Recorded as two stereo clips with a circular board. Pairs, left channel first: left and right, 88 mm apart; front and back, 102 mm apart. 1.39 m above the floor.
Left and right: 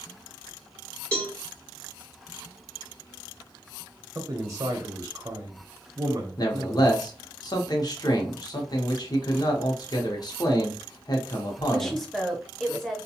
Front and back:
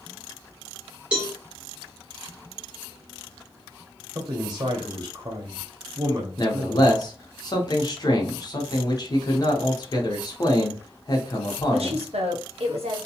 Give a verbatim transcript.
Something inside her was crying. Woman. Nevertheless, something strange, something which he could not altogether explain, had come upon him. When she spoke, it was as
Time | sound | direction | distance
1.1 | a cowbell | 120° left | 1.0 m
4.2 | a man speaking | 135° right | 0.6 m
6.4 | a man speaking | 50° left | 0.8 m
11.7 | a woman speaking | 175° left | 0.6 m